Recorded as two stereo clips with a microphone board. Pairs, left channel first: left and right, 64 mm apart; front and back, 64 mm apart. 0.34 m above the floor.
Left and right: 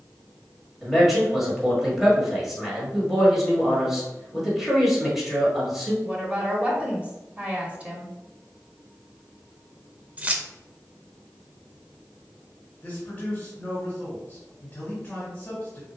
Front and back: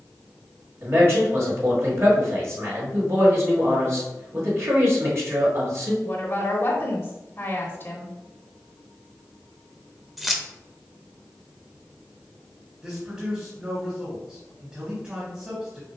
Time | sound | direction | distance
0.8 | a man speaking | 175° right | 1.6 m
6.0 | a woman speaking | 30° right | 1.1 m
10.2 | keys jangling | 95° right | 0.5 m
12.8 | a man speaking | 120° left | 1.5 m